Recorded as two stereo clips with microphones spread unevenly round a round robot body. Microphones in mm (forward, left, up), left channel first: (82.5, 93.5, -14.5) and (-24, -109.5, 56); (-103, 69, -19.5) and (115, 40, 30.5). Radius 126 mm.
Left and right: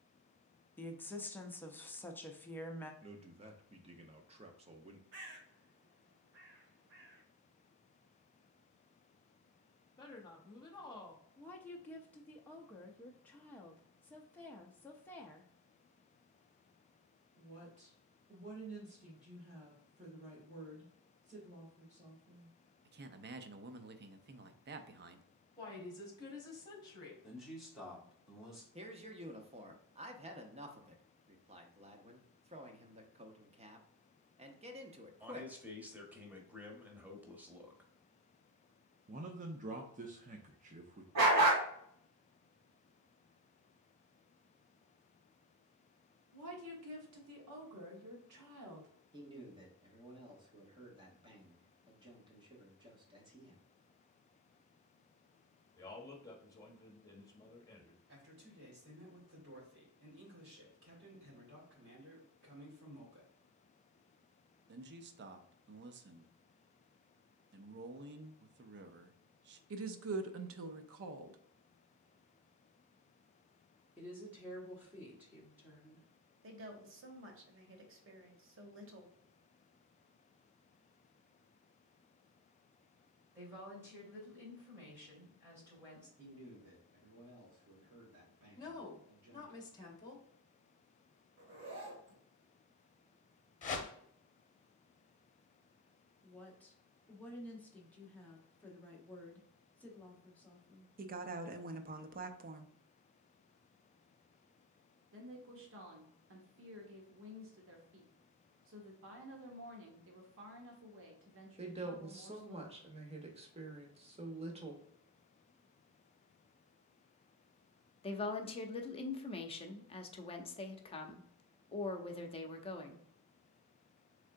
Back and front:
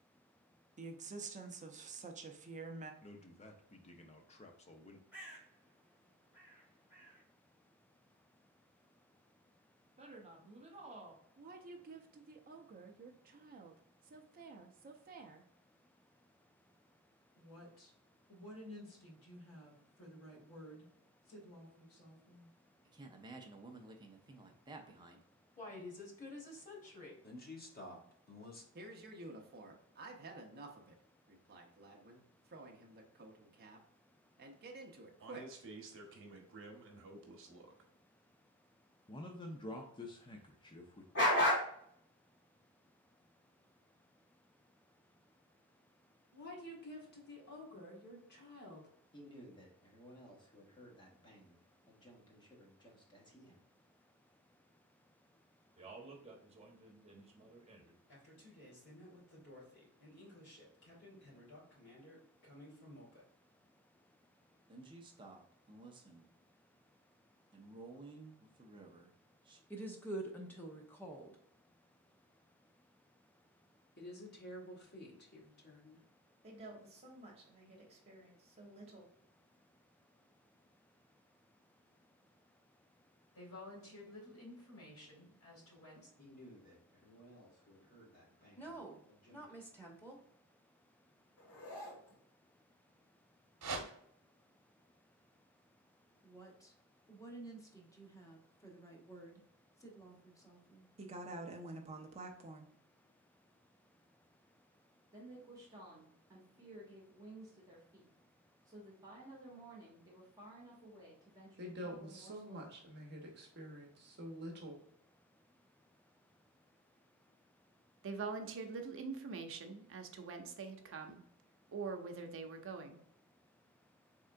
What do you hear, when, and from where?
0.8 s a woman speaking: 40° left, 0.7 m
3.0 s a man speaking: 165° left, 0.6 m
5.1 s a bird: 100° right, 1.7 m
10.0 s a woman speaking: 50° left, 1.2 m
11.4 s a woman speaking: 25° left, 0.5 m
17.4 s a woman speaking: 175° left, 2 m
22.9 s a man speaking: 85° right, 0.5 m
25.6 s a woman speaking: 125° left, 1.7 m
27.2 s a man speaking: 145° left, 1.4 m
28.8 s a man speaking: 45° right, 0.7 m
35.2 s a man speaking: 20° right, 1.1 m
39.1 s a man speaking: straight behind, 0.5 m
41.1 s a dog barking: 135° right, 1.5 m
46.3 s a woman speaking: 150° right, 1.5 m
49.1 s a man speaking: 160° left, 1.3 m
55.8 s a man speaking: 55° left, 1.1 m
58.1 s a man speaking: 160° right, 2.5 m
64.7 s a man speaking: 85° right, 0.5 m
69.7 s a woman speaking: 130° right, 0.6 m
74.0 s a woman speaking: 150° left, 1.4 m
76.4 s a woman speaking: 80° right, 1.1 m
83.3 s a woman speaking: 160° left, 2.5 m
86.2 s a man speaking: 150° right, 1.6 m
88.6 s a woman speaking: 105° left, 1.1 m
91.4 s a zipper: 170° right, 2.5 m
93.6 s a whoosh: 5° left, 1.0 m
96.2 s a woman speaking: 120° left, 1.0 m
101.0 s a woman speaking: 70° right, 0.5 m
105.1 s a woman speaking: 90° right, 1.2 m
111.6 s a woman speaking: 45° right, 0.9 m
118.0 s a woman speaking: 20° left, 0.8 m